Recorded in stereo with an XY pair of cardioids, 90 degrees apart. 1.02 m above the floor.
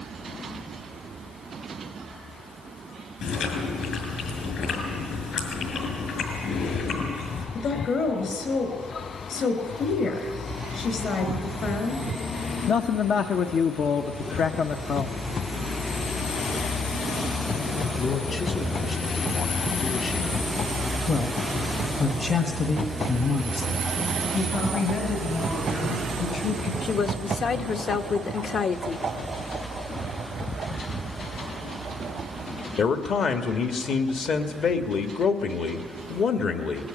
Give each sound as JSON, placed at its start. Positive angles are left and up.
{"t": 3.2, "sound": "chewing", "azimuth_deg": 65, "distance_m": 6.5}
{"t": 7.5, "sound": "a woman speaking", "azimuth_deg": 65, "distance_m": 4.5}
{"t": 12.7, "sound": "a man speaking", "azimuth_deg": 70, "distance_m": 0.8}
{"t": 18.0, "sound": "a man speaking", "azimuth_deg": 55, "distance_m": 2.0}
{"t": 21.1, "sound": "a man speaking", "azimuth_deg": 50, "distance_m": 1.3}
{"t": 24.3, "sound": "a woman speaking", "azimuth_deg": 65, "distance_m": 6.5}
{"t": 26.8, "sound": "a woman speaking", "azimuth_deg": 60, "distance_m": 1.0}
{"t": 32.8, "sound": "a man speaking", "azimuth_deg": 60, "distance_m": 1.4}